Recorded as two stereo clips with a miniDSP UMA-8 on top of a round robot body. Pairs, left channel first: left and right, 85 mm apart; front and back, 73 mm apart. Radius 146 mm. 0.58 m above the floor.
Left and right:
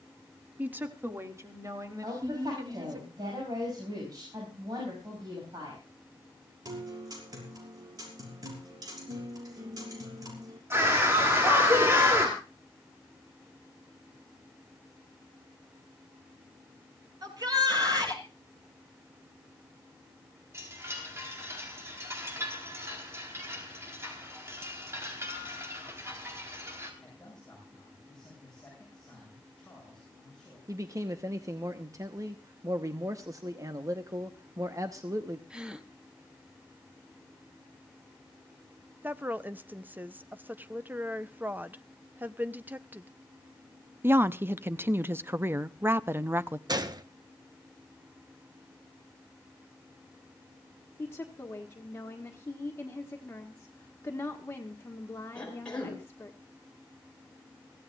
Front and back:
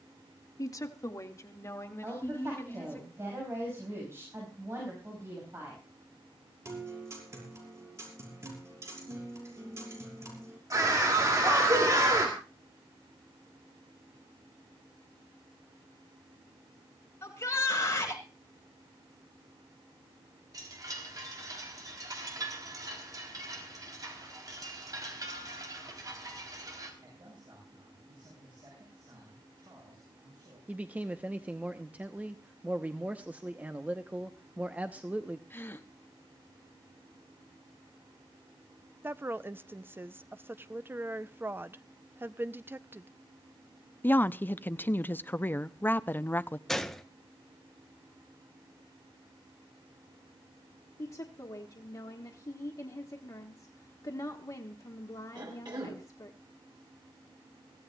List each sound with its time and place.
0.6 s a woman speaking: 25° right, 1.9 m; by 3.0 s 60° right, 3 m
2.0 s a woman speaking: 125° right, 6 m
6.7 s a guitar: 130° right, 6.5 m
10.7 s a scream: 145° right, 2.5 m
17.2 s a shout: 50° right, 8 m
20.5 s a chime: 150° right, 4 m
27.0 s a man speaking: 170° left, 8 m
30.7 s a man speaking: 120° right, 1.1 m
35.5 s a gasp: 20° right, 1.4 m
39.0 s a woman speaking: 145° right, 0.9 m
44.0 s a woman speaking: 45° right, 0.8 m
46.7 s a gunshot: 85° right, 1.2 m
51.0 s a woman speaking: 30° left, 1.5 m
55.4 s a cough: 165° left, 5 m